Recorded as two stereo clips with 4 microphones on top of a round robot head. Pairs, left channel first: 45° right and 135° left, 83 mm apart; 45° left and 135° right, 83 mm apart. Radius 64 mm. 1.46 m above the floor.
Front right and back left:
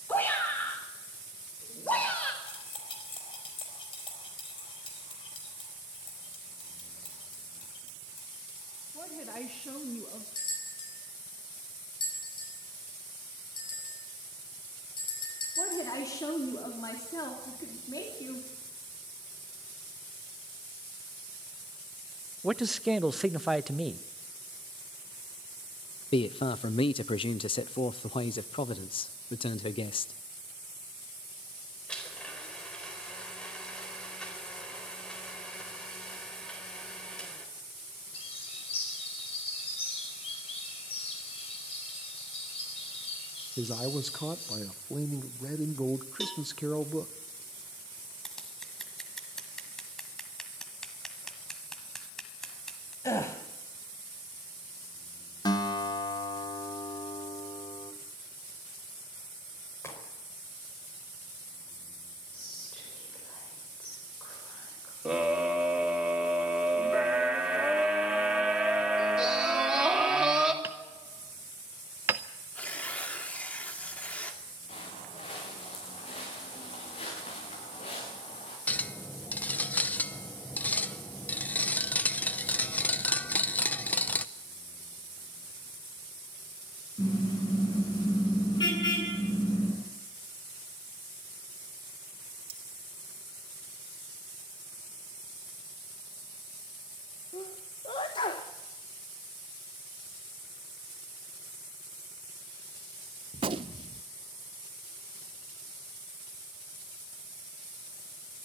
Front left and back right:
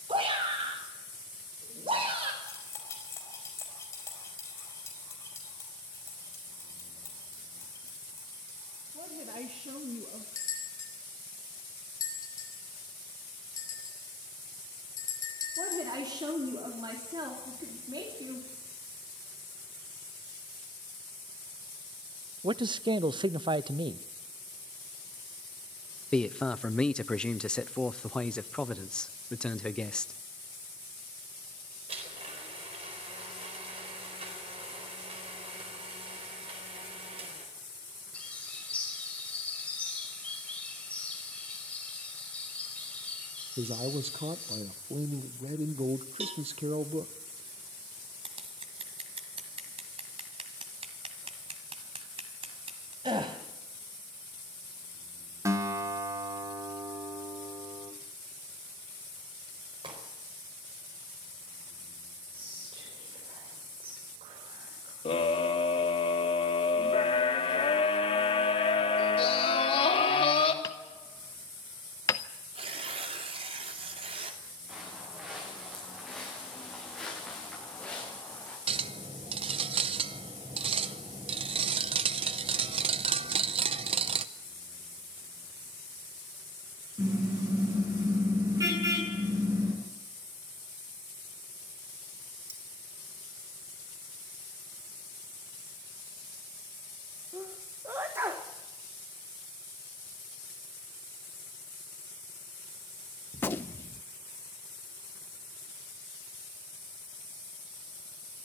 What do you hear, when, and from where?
0.1 s a shout: 110° right, 5.5 m; by 2.3 s 115° right, 6.5 m
2.4 s cutlery clinking: 15° right, 4 m
8.9 s a woman speaking: 130° right, 2 m
10.3 s a bell: 5° right, 7.5 m
15.6 s a woman speaking: 95° right, 3.5 m
22.4 s a man speaking: 135° right, 0.6 m
26.1 s a man speaking: 35° right, 0.6 m
31.9 s a blender: 125° right, 4.5 m
38.1 s a bird: 35° right, 6 m
43.6 s a man speaking: 130° right, 0.5 m
46.2 s a cowbell: 130° right, 1.0 m
48.2 s scissors: 125° right, 1.6 m
53.0 s a gasp: 95° right, 2 m
55.5 s a guitar: 80° right, 1.8 m
59.8 s a crack: 105° right, 4 m
62.3 s whispering: 120° right, 7 m
65.0 s a scream: 55° left, 3.5 m
70.6 s hammering: 80° left, 0.6 m
72.5 s tearing paper: 115° right, 2.5 m
74.7 s footsteps: 60° right, 10 m; by 78.6 s 35° right, 9.5 m
78.7 s a clink: 115° right, 0.6 m
87.0 s a car horn: 85° right, 8.5 m
92.5 s cutlery clinking: 160° left, 2.5 m
97.3 s a sneeze: 70° right, 1.4 m
103.3 s a gunshot: 110° left, 0.7 m